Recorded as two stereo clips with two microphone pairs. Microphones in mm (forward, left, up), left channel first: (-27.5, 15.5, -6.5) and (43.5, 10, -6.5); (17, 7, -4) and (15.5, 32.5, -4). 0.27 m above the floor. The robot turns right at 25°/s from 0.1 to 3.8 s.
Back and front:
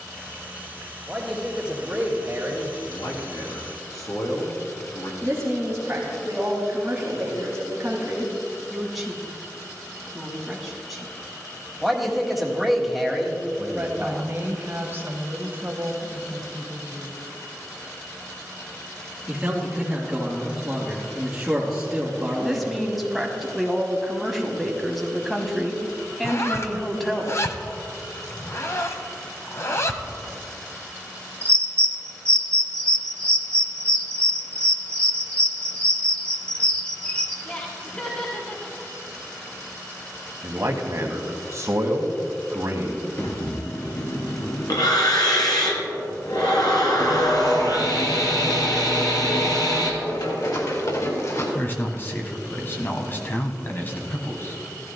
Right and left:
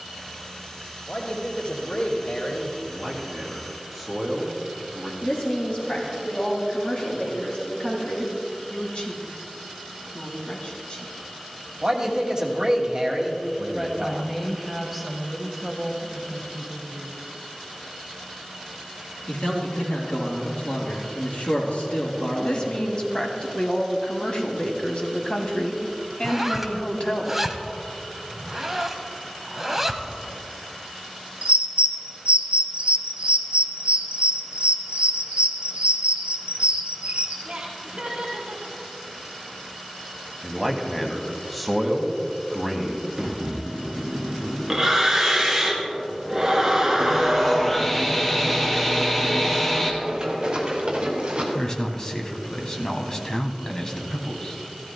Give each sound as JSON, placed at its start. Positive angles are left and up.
{"t": 1.1, "sound": "a man speaking", "azimuth_deg": -95, "distance_m": 2.5}
{"t": 2.8, "sound": "a man speaking", "azimuth_deg": 165, "distance_m": 3.0}
{"t": 5.2, "sound": "a woman speaking", "azimuth_deg": -80, "distance_m": 2.5}
{"t": 8.7, "sound": "a woman speaking", "azimuth_deg": -95, "distance_m": 2.5}
{"t": 11.8, "sound": "a man speaking", "azimuth_deg": 80, "distance_m": 1.7}
{"t": 13.8, "sound": "a woman speaking", "azimuth_deg": 10, "distance_m": 1.5}
{"t": 19.3, "sound": "a man speaking", "azimuth_deg": -90, "distance_m": 4.0}
{"t": 22.4, "sound": "a woman speaking", "azimuth_deg": -95, "distance_m": 1.6}
{"t": 26.2, "sound": "a zipper", "azimuth_deg": 165, "distance_m": 1.0}
{"t": 31.4, "sound": "a bird", "azimuth_deg": 105, "distance_m": 1.2}
{"t": 37.5, "sound": "laughter", "azimuth_deg": 115, "distance_m": 1.9}
{"t": 40.4, "sound": "a man speaking", "azimuth_deg": 0, "distance_m": 1.7}
{"t": 43.2, "sound": "breathing", "azimuth_deg": 165, "distance_m": 2.0}
{"t": 47.0, "sound": "sawing", "azimuth_deg": -170, "distance_m": 1.9}
{"t": 50.0, "sound": "running footsteps", "azimuth_deg": 160, "distance_m": 3.5}
{"t": 51.5, "sound": "a man speaking", "azimuth_deg": -140, "distance_m": 1.6}